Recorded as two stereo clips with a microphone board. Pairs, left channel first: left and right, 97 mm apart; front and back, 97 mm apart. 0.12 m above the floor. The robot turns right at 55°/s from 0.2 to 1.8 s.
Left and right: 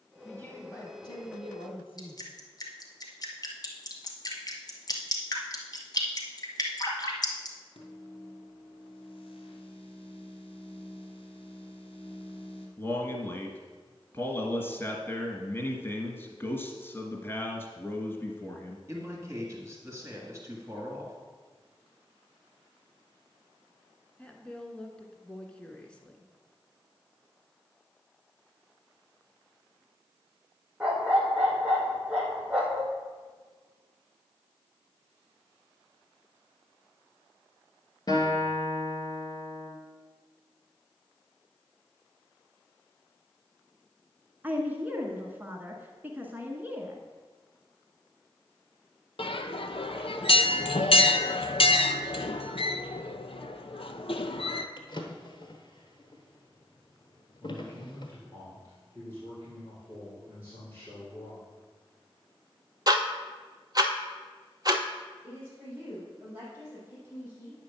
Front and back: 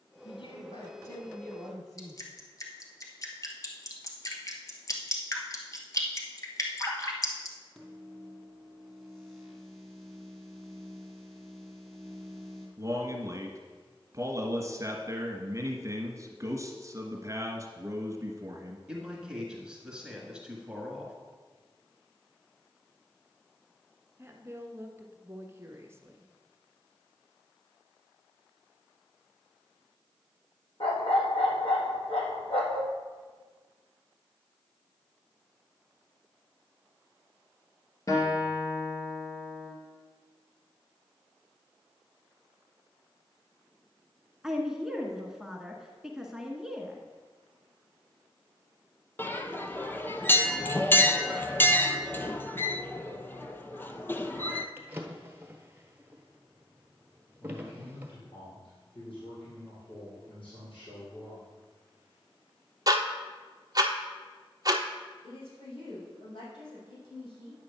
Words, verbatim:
Did you like tell me one thing? Long and late, Paul Ellis sat there, and many things, ghosts of the past, rose before him. In my cages, the sand is too far off. Aunt Bill looked at the boy curiously. I am here, little father, because I am here. When he came to Aunt, he was working in a hole in some shelved rock. It is for you. The lectors have given me heat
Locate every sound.
0.2 s a man speaking: 5° left, 2.5 m; by 2.2 s 90° left, 2.5 m
2.0 s dripping: 50° left, 1.4 m
7.8 s a microwave: 90° left, 3 m
12.8 s a man speaking: 145° left, 1.5 m
18.9 s a man speaking: 105° right, 1.7 m
24.2 s a woman speaking: 160° left, 1.2 m
30.8 s a dog barking: 10° right, 1.5 m
32.7 s dishes clattering: 10° right, 4.5 m
38.1 s a guitar: 50° left, 2 m
44.4 s a woman speaking: 100° right, 1.1 m
49.2 s a bell: 70° left, 0.6 m
54.8 s a drawer: 110° left, 1.2 m
57.4 s a man speaking: 25° left, 4.5 m
62.9 s ticking: 135° right, 0.8 m
65.2 s a woman speaking: 20° right, 4 m